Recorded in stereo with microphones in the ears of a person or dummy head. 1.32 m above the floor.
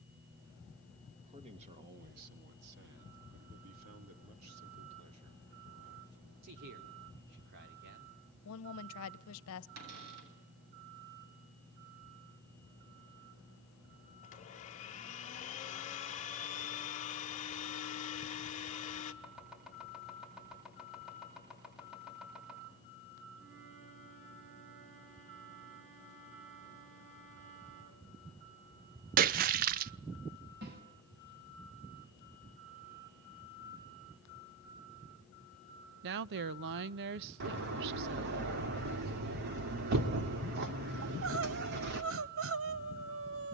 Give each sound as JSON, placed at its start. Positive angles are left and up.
{"t": 1.2, "sound": "a man speaking", "side_deg": -25, "distance_m": 2.0}
{"t": 6.4, "sound": "a man speaking", "side_deg": -60, "distance_m": 3.0}
{"t": 8.4, "sound": "a woman speaking", "side_deg": 80, "distance_m": 1.1}
{"t": 9.8, "sound": "a cupboard door", "side_deg": -80, "distance_m": 8.5}
{"t": 14.2, "sound": "a blender", "side_deg": 35, "distance_m": 1.8}
{"t": 19.2, "sound": "chopping", "side_deg": -10, "distance_m": 9.5}
{"t": 23.4, "sound": "a flute", "side_deg": -65, "distance_m": 3.5}
{"t": 29.2, "sound": "a splash", "side_deg": -45, "distance_m": 0.7}
{"t": 30.6, "sound": "a snare drum", "side_deg": -55, "distance_m": 5.5}
{"t": 36.0, "sound": "a woman speaking", "side_deg": -60, "distance_m": 0.8}
{"t": 37.4, "sound": "a door slam", "side_deg": -60, "distance_m": 2.0}
{"t": 41.0, "sound": "crying", "side_deg": -65, "distance_m": 1.0}